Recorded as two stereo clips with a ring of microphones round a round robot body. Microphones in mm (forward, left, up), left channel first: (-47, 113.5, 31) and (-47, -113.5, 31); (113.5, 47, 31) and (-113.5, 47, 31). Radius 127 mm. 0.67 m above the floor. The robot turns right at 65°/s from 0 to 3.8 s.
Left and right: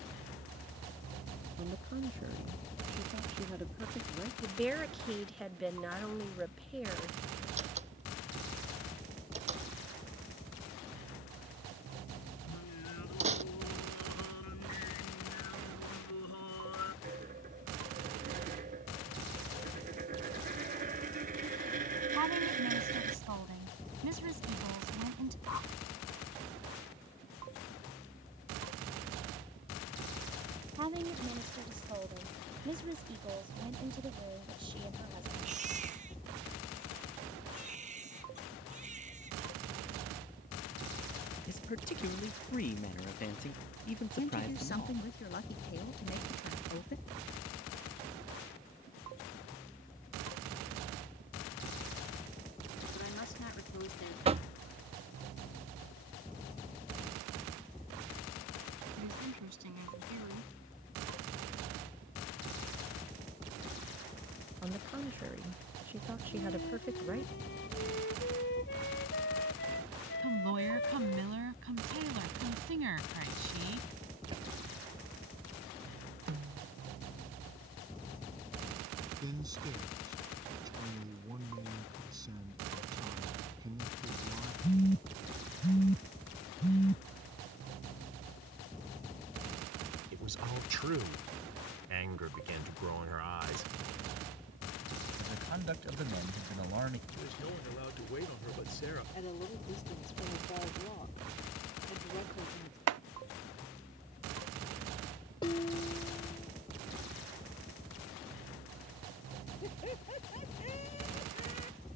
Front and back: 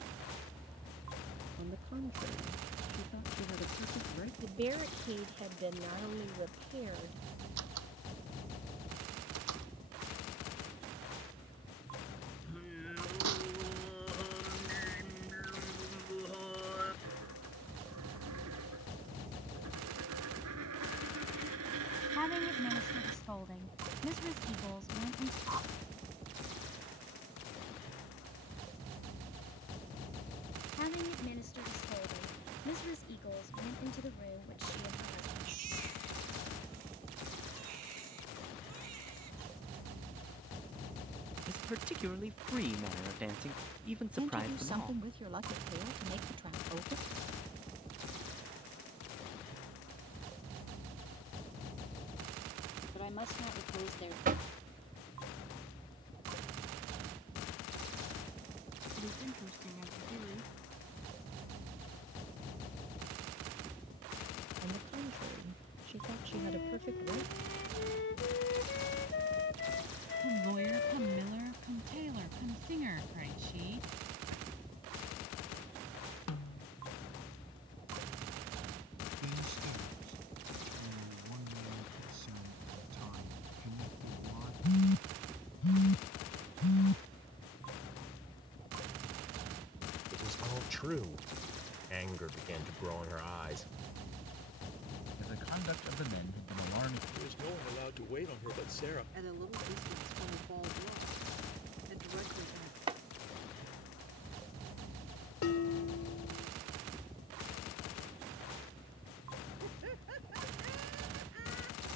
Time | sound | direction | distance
1.6 | a woman speaking | 140° right | ?
4.4 | a woman speaking | 175° right | ?
7.6 | a door slam | 150° right | ?
12.4 | singing | 90° left | ?
17.0 | a dropped coin | 145° right | ?
22.1 | a woman speaking | 90° right | ?
25.5 | a whoosh | 105° left | ?
30.8 | a woman speaking | 25° right | ?
35.5 | a baby crying | 150° right | ?
41.5 | a man speaking | 100° left | ?
44.2 | a woman speaking | 120° left | ?
52.9 | a woman speaking | 60° left | ?
54.2 | knocking | 145° right | ?
59.0 | a woman speaking | 95° right | ?
64.6 | a woman speaking | 165° right | ?
66.3 | a flute | 40° left | ?
70.2 | a woman speaking | 120° right | ?
74.3 | a drawer | 160° right | ?
76.3 | a snare drum | 35° right | ?
79.2 | a man speaking | 165° right | ?
84.6 | a phone buzzing | 25° left | ?
90.1 | a man speaking | 90° right | ?
95.2 | a man speaking | 40° right | ?
97.1 | a man speaking | 50° left | ?
99.1 | a woman speaking | 150° left | ?
102.9 | chopping | 110° right | ?
105.4 | dishes clattering | 20° left | ?
109.6 | laughter | 150° left | ?